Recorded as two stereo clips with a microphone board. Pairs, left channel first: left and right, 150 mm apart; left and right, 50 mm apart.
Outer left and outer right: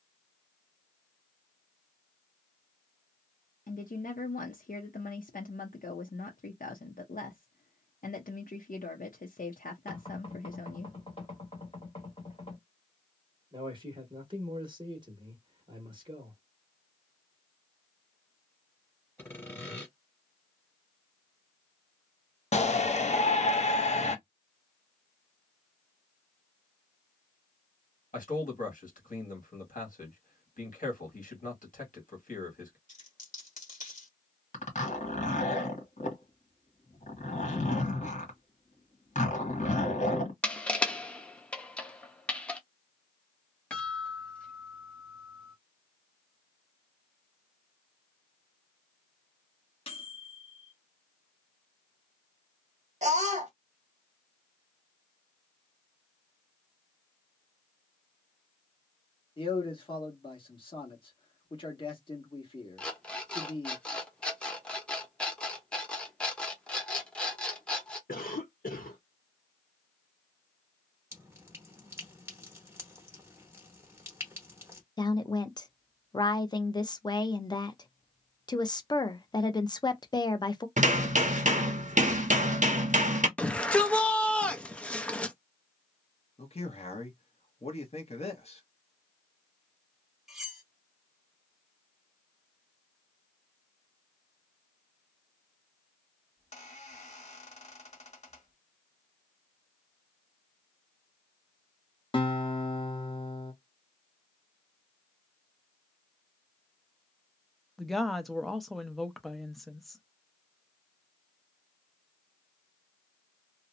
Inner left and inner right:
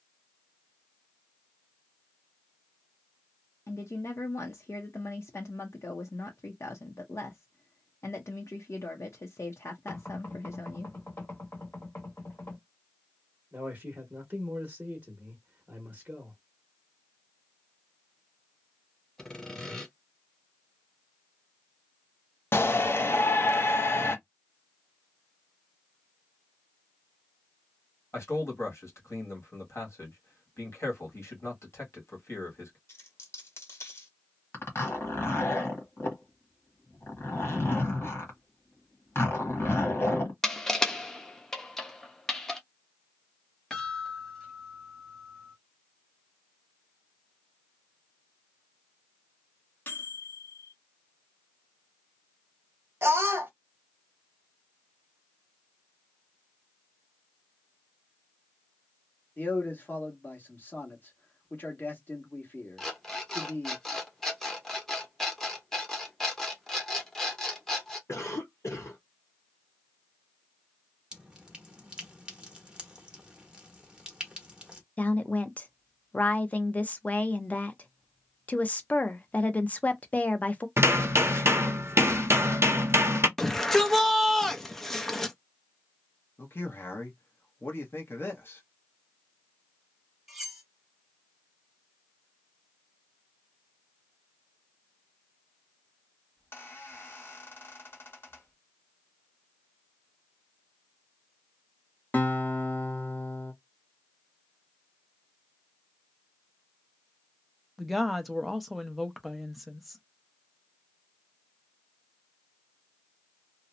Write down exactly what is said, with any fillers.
And did you never once hear that the money spent a month ago was not three thousand, but less, and that Dmitry Fyodorovich has saved half that sum for his own use? Now, if you have nothing more to say to me, I must go. I stole the brushes to clean them from the passage, being careful he should not detect it for fear of his... The ode is followed by some sonnets, which are destined, we fear, to be... Down it went, writhing this way and that, to a spur that had been swept bare by... Fo- Come on! Look here, Harry. What do you think of this? The gods were also invoked by incense.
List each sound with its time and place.
3.7 s a woman speaking: 70° left (ahead or behind), 0.6 m
9.9 s knocking: 40° left (ahead or behind), 1.3 m
13.5 s a man speaking: 30° right (ahead or behind), 1.0 m
19.2 s sawing: 10° left (ahead or behind), 1.5 m
22.5 s a shout: 50° left (ahead or behind), 0.7 m
28.1 s a man speaking: 60° left (ahead or behind), 1.6 m
32.9 s a dropped coin: 55° left (ahead or behind), 1.4 m
34.5 s a zipper: 55° left (ahead or behind), 1.2 m
40.4 s crushing: 10° left (ahead or behind), 0.6 m
43.7 s a chime: 10° left (ahead or behind), 1.6 m
49.9 s a microwave: 40° left (ahead or behind), 0.9 m
53.0 s a scream: 50° right (ahead or behind), 1.1 m
59.4 s a man speaking: 35° left (ahead or behind), 1.3 m
62.8 s an alarm clock: 10° left (ahead or behind), 0.8 m
68.1 s a cough: 75° left (ahead or behind), 0.9 m
71.1 s dripping: 15° right (ahead or behind), 0.9 m
75.0 s a woman speaking: 30° left (ahead or behind), 0.5 m
80.8 s hammering: 55° right (ahead or behind), 0.6 m
83.4 s a shout: 10° left (ahead or behind), 0.6 m
86.4 s a man speaking: 45° left (ahead or behind), 0.9 m
90.3 s cutlery clinking: centre (ahead or behind), 0.8 m
96.4 s a squeak: 50° left (ahead or behind), 1.1 m
102.1 s a guitar: 35° left (ahead or behind), 0.6 m
107.8 s a woman speaking: centre (ahead or behind), 0.6 m